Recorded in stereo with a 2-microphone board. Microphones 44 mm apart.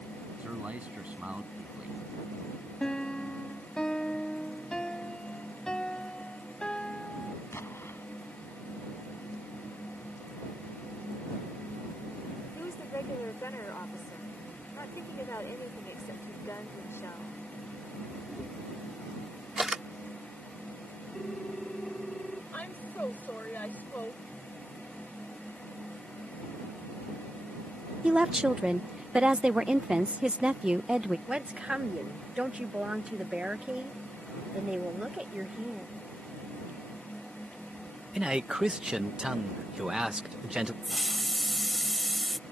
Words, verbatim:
Sir Leicester smiled quickly. Who's the regular gunner officer? Not thinking about anything except his guns and shells. I'm so sorry I spoke. He loved children, but as they were infants, his nephew, Edwin... Whence come you? Don't you belong to the barricade? Then they will look at your hand. In a Christian tongue, you asked the gentle...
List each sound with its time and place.
0.4 s a man speaking: 30° right (ahead or behind)
2.8 s a piano: 20° left (ahead or behind)
7.5 s an explosion: 65° left (ahead or behind)
12.6 s a woman speaking: 75° left (ahead or behind)
18.1 s a camera shutter: 15° right (ahead or behind)
21.1 s a ringtone: 10° left (ahead or behind)
22.5 s a woman speaking: 40° left (ahead or behind)
28.0 s a woman speaking: 25° right (ahead or behind)
31.3 s a woman speaking: 25° right (ahead or behind)
38.1 s a man speaking: 20° right (ahead or behind)
40.8 s a hiss: 5° left (ahead or behind)